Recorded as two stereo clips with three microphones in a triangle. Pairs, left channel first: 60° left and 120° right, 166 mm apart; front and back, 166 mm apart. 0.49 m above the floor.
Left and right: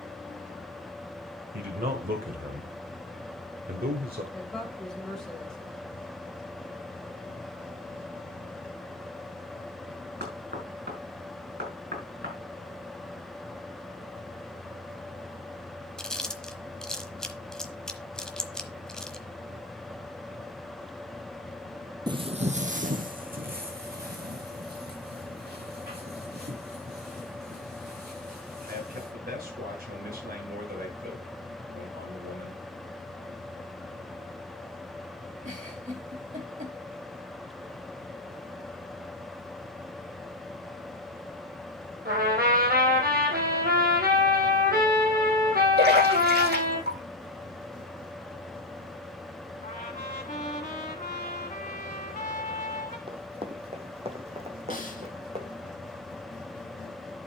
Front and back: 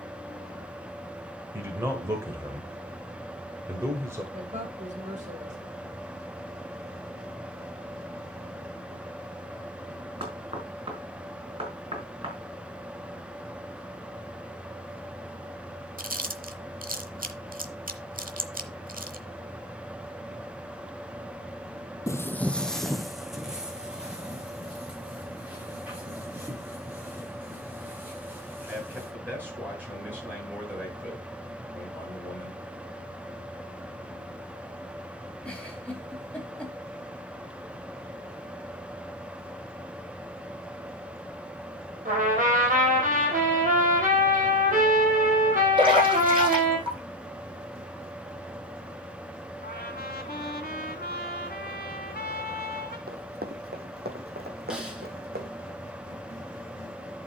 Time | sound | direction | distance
1.5 | a man speaking | 110° right | 1.5 m
4.3 | a woman speaking | 145° left | 2.5 m
10.2 | knocking | 125° right | 4.5 m
16.0 | chewing | 145° left | 1.0 m
22.1 | footsteps | 65° right | 0.6 m
28.7 | a man speaking | 100° right | 7 m
35.4 | a giggle | 80° right | 2.5 m
42.0 | a trumpet | 145° right | 4.5 m
45.8 | a splash | 120° right | 6.5 m
49.6 | a trumpet | 25° left | 1.7 m
53.1 | running footsteps | 175° right | 1.2 m
54.7 | a snare drum | 95° left | 1.8 m